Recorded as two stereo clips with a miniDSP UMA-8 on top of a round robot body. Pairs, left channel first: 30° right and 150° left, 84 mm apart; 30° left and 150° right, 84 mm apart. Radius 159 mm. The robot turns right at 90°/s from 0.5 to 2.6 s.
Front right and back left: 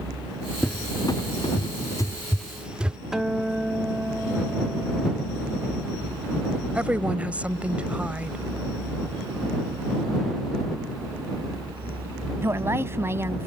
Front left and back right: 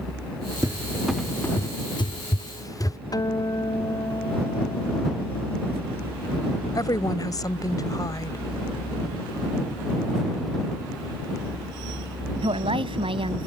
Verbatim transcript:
Everyone has something to hide. Your life, my young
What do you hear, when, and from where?
0.6 s a cupboard door: 105° right; by 3.0 s 70° left
3.1 s a guitar: 65° left
6.8 s a woman speaking: 75° left
12.4 s a woman speaking: 150° right